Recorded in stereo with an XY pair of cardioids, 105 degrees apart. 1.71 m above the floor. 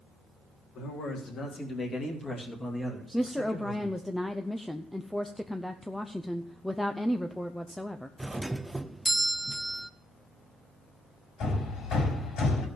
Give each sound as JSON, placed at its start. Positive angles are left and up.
{"t": 0.8, "sound": "a man speaking", "azimuth_deg": 70, "distance_m": 3.5}
{"t": 3.1, "sound": "a woman speaking", "azimuth_deg": 5, "distance_m": 0.6}
{"t": 8.2, "sound": "a doorbell", "azimuth_deg": -10, "distance_m": 0.6}
{"t": 11.4, "sound": "hammering", "azimuth_deg": 60, "distance_m": 4.5}